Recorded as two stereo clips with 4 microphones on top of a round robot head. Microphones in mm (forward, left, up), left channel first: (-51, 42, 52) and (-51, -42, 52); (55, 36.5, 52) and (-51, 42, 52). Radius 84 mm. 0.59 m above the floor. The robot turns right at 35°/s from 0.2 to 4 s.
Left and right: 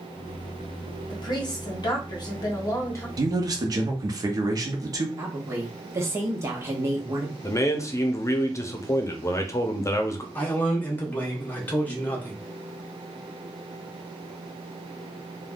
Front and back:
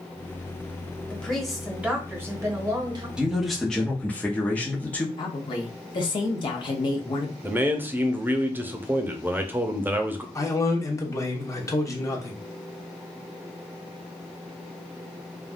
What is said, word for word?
The priests and doctors have been a long time. Do you notice the general configuration of the two? Probably. The same doubt had made one of... The man seemed really disappointed when I told him that I was... I alone am to blame, and I told you nothing.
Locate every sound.
1.1 s a woman speaking: 75° left, 1.4 m; by 3.1 s 140° left, 1.4 m
3.2 s a man speaking: 105° right, 0.8 m; by 5.1 s 75° right, 0.8 m
5.2 s a woman speaking: 35° right, 1.0 m
7.4 s a man speaking: 115° left, 0.8 m
10.3 s a man speaking: 35° left, 1.0 m